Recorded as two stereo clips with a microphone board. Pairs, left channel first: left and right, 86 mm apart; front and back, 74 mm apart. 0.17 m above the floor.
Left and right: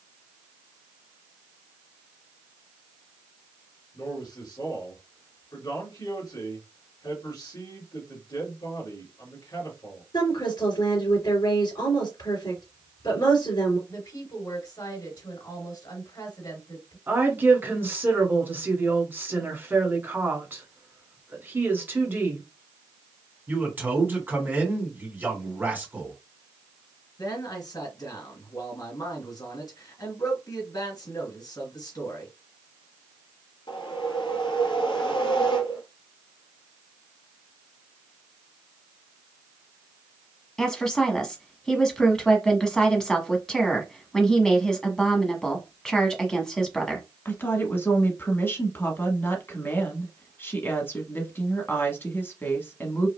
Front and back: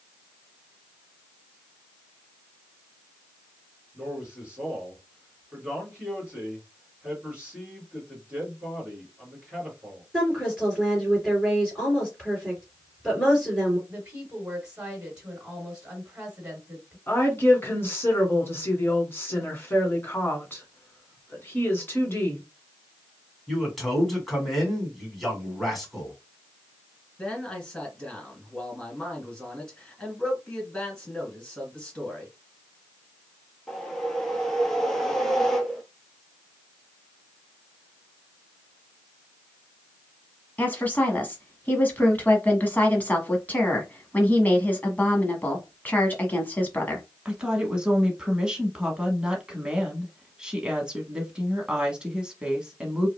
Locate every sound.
3.9 s a man speaking: 110° left, 2.5 m
10.1 s a woman speaking: 100° left, 3 m
13.9 s a woman speaking: 110° left, 3 m
17.1 s a woman speaking: 40° right, 1.5 m
23.5 s a man speaking: 90° right, 1.7 m
27.2 s a man speaking: 75° left, 2.0 m
33.7 s a whoosh: 85° left, 0.9 m
40.6 s a woman speaking: 15° left, 1.1 m
47.2 s a woman speaking: 115° left, 1.1 m